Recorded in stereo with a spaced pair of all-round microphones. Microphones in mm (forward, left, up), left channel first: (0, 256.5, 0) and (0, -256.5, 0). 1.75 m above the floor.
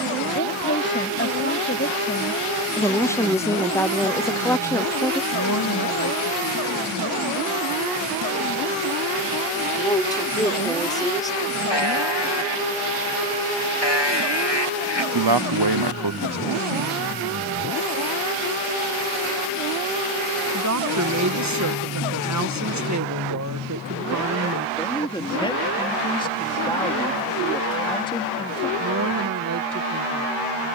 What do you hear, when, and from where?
0.3 s a woman speaking: 20° left (ahead or behind)
2.8 s a woman speaking: 5° left (ahead or behind)
5.3 s a woman speaking: 40° left (ahead or behind)
9.8 s a woman speaking: 5° left (ahead or behind)
11.7 s a buzzer: 55° left (ahead or behind)
15.2 s a man speaking: 50° right (ahead or behind)
20.5 s a woman speaking: 35° right (ahead or behind)
24.8 s a man speaking: 10° left (ahead or behind)
28.8 s a woman speaking: 30° right (ahead or behind)